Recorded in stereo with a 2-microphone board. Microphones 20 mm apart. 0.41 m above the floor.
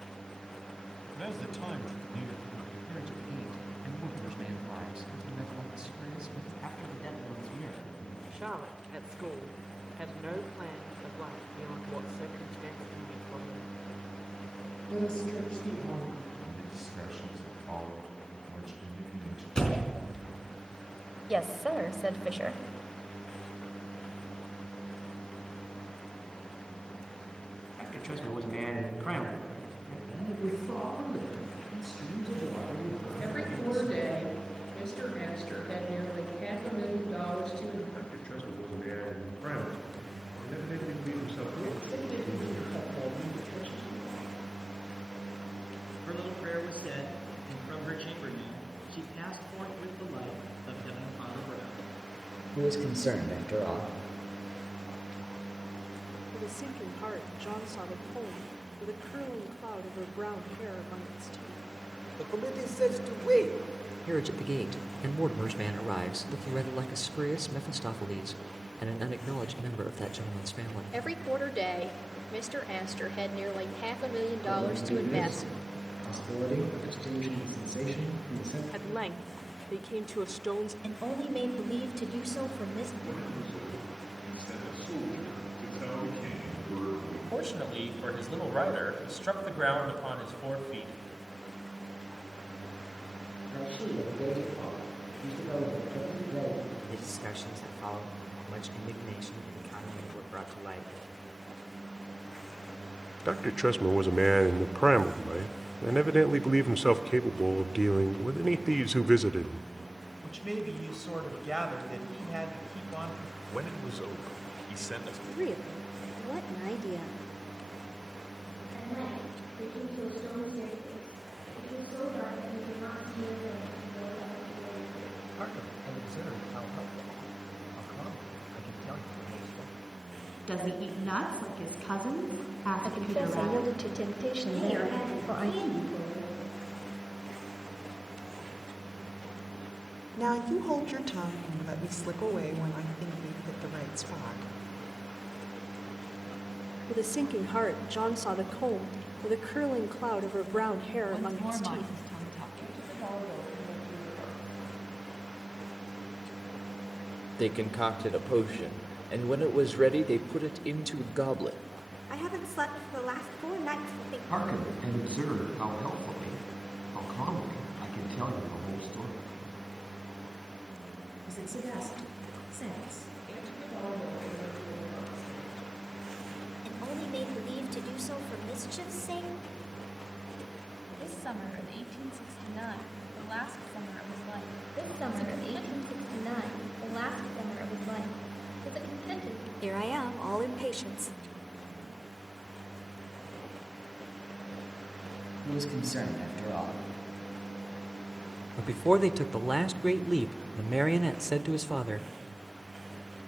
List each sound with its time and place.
1.1 s a man speaking: 5° left (ahead or behind), 2 m
2.9 s a man speaking: 40° right (ahead or behind), 3 m
6.6 s a man speaking: 55° left (ahead or behind), 3 m
8.3 s a woman speaking: 40° right (ahead or behind), 1.4 m
14.9 s a woman speaking: 40° left (ahead or behind), 8 m
16.4 s a man speaking: 10° right (ahead or behind), 2.5 m
19.6 s a door slam: 40° left (ahead or behind), 4 m
21.3 s a woman speaking: 20° right (ahead or behind), 1.5 m
27.8 s a man speaking: 25° left (ahead or behind), 4 m
30.1 s a man speaking: centre (ahead or behind), 4 m
33.2 s a woman speaking: 30° left (ahead or behind), 8 m
37.9 s a man speaking: 60° left (ahead or behind), 6 m
41.5 s a man speaking: 85° left, 10 m
46.1 s a man speaking: 70° left (ahead or behind), 4 m
52.5 s a man speaking: 35° right (ahead or behind), 1.5 m
56.3 s a woman speaking: 25° right (ahead or behind), 1.3 m
62.2 s a man speaking: 20° right (ahead or behind), 1.6 m
64.1 s a man speaking: 10° right (ahead or behind), 1.2 m
70.9 s a woman speaking: 30° left (ahead or behind), 1.0 m
74.5 s a man speaking: 45° right (ahead or behind), 5.5 m
78.7 s a woman speaking: 20° right (ahead or behind), 0.7 m
80.8 s a woman speaking: 25° right (ahead or behind), 1.5 m
83.0 s a man speaking: 70° right (ahead or behind), 7.5 m
87.3 s a man speaking: 20° left (ahead or behind), 2.5 m
93.5 s a man speaking: 75° left (ahead or behind), 8 m
96.8 s a man speaking: 20° left (ahead or behind), 1.3 m
103.2 s a man speaking: 10° left (ahead or behind), 0.8 m
110.2 s a man speaking: 20° left (ahead or behind), 2.5 m
113.5 s a man speaking: 5° right (ahead or behind), 1.3 m
115.3 s a woman speaking: 25° left (ahead or behind), 0.9 m
118.7 s a woman speaking: 60° left (ahead or behind), 6 m
125.4 s a man speaking: 60° right (ahead or behind), 1.5 m
130.5 s a woman speaking: 70° left (ahead or behind), 3.5 m
132.8 s a woman speaking: 50° right (ahead or behind), 1.7 m
134.5 s a woman speaking: 10° left (ahead or behind), 5.5 m
140.2 s a woman speaking: 10° right (ahead or behind), 1.7 m
146.9 s a woman speaking: 15° left (ahead or behind), 1.0 m
151.1 s a woman speaking: 60° left (ahead or behind), 2.5 m
152.6 s a woman speaking: 65° left (ahead or behind), 2.5 m
157.4 s a man speaking: 15° right (ahead or behind), 0.8 m
162.1 s a woman speaking: 15° right (ahead or behind), 1.2 m
164.3 s a man speaking: 70° right (ahead or behind), 3.5 m
171.3 s a woman speaking: 5° right (ahead or behind), 5 m
173.3 s a woman speaking: 15° right (ahead or behind), 8.5 m
176.7 s a woman speaking: 5° left (ahead or behind), 1.4 m
181.0 s a woman speaking: 10° left (ahead or behind), 2 m
184.8 s a woman speaking: 55° right (ahead or behind), 1.7 m
189.6 s a woman speaking: 15° right (ahead or behind), 1.0 m
195.4 s a man speaking: 20° right (ahead or behind), 3 m
198.6 s a man speaking: 20° left (ahead or behind), 0.9 m